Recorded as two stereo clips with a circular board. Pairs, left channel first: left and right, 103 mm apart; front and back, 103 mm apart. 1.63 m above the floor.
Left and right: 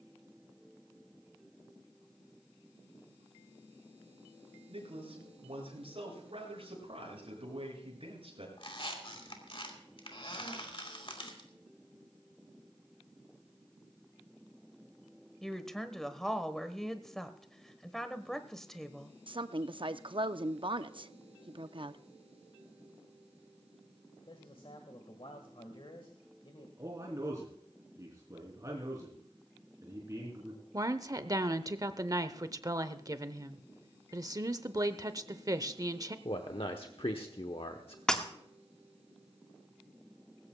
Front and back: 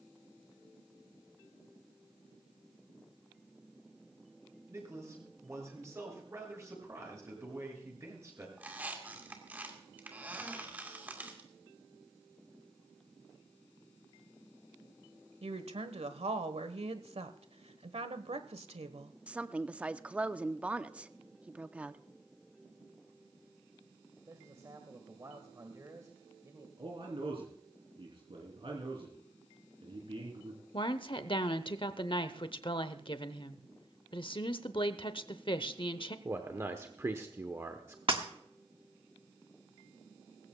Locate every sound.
4.7 s a man speaking: 120° right, 7 m
8.6 s a squeak: 110° left, 2.5 m
15.4 s a woman speaking: 175° left, 1.2 m
19.3 s a woman speaking: 105° right, 0.7 m
24.2 s a man speaking: 125° left, 1.7 m
26.8 s a man speaking: 150° right, 3.5 m
30.7 s a woman speaking: 35° right, 0.8 m
36.2 s a man speaking: 115° left, 1.0 m
38.1 s breaking glass: 170° left, 1.4 m